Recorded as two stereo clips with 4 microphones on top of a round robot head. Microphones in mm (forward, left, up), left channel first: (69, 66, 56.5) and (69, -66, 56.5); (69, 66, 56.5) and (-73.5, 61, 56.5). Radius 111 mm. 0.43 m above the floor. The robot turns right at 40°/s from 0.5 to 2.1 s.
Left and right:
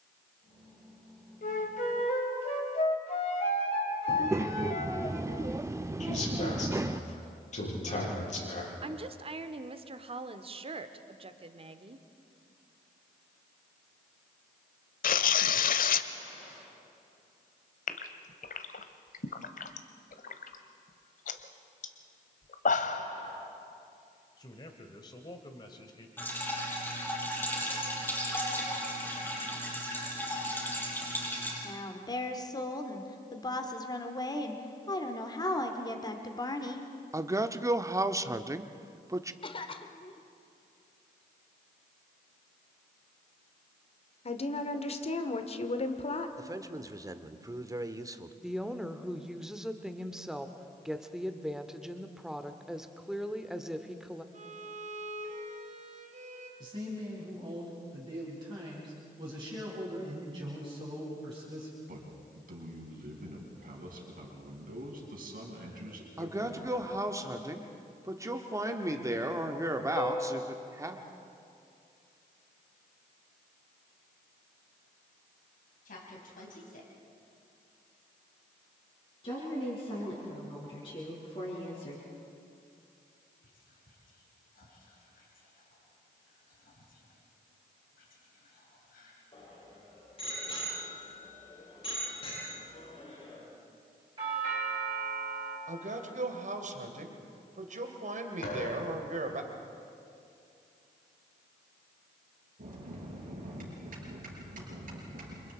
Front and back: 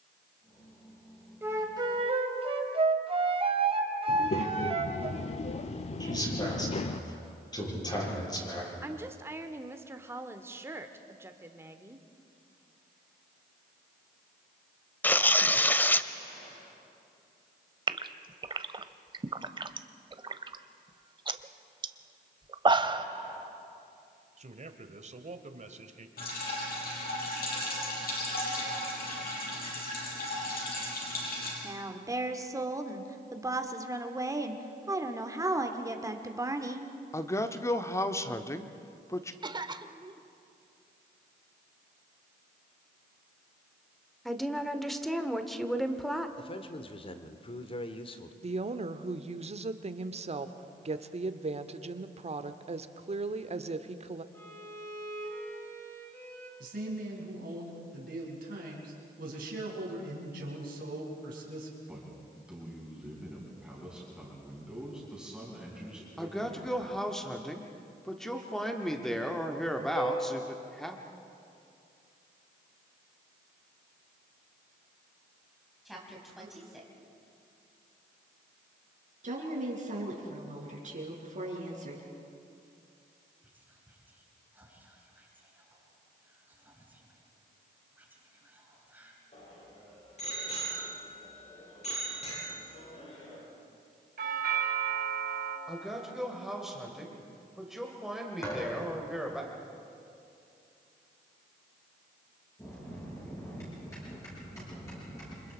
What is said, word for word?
She's classy, to the timeless guy. I'm just ironing Mister Holland's shirt, objected Maggie. Soon after this, a welcome message gate Now the bear's sold and the boss has run away, and I don't know how I can get back to Barney. I've got to go house hunting, but you... I do not understand what you would imply. The Frenchman's resentment proved very useful. The owner who uses a thing himself gets the advantage in the product as clearly as if he collected. The same man who owned the Daily Times was a shareholder in Jones Soap versus... But don't you live in a palace without windows? The sun enters... I've got to go house hunting, but you'll find me there or hereabouts if it happens. Chapter twenty-six. Johnny remained silent for a moment or two before he answered. I've got to go house hunting, but you'll find me there or hereabouts.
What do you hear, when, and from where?
1.4 s a flute: 105° left, 2 m; by 5.1 s 135° left, 2 m
4.1 s a child speaking: 25° right, 0.6 m
6.0 s a man speaking: 65° left, 9.5 m
8.8 s a woman speaking: 110° right, 1.1 m
15.0 s tearing paper: 80° left, 0.7 m
17.9 s a gasp: 125° left, 0.9 m
24.4 s a man speaking: 150° left, 1.7 m
26.2 s dripping: 15° left, 7 m
31.6 s a woman speaking: 130° left, 1.6 m
37.1 s a man speaking: 45° right, 0.9 m
39.4 s a cough: 130° left, 1.4 m
44.2 s a woman speaking: 90° left, 1.4 m
46.4 s a man speaking: 35° right, 1.3 m
48.4 s a woman speaking: 175° right, 1.0 m
54.3 s a violin: 75° right, 2.5 m
56.6 s a man speaking: 155° right, 4.5 m
61.9 s a man speaking: 95° right, 4.5 m
66.2 s a man speaking: 80° right, 1.2 m
70.0 s a piano: 55° left, 1.5 m
75.8 s a woman speaking: 95° left, 3.5 m
79.2 s a woman speaking: 150° left, 5.5 m
83.4 s whispering: 105° left, 6 m
89.3 s a bicycle bell: 40° left, 8.5 m
94.2 s a doorbell: 150° right, 5 m
95.7 s a man speaking: 90° right, 2.5 m
98.4 s a thud: 70° left, 8 m
102.6 s a bell: 75° right, 5.5 m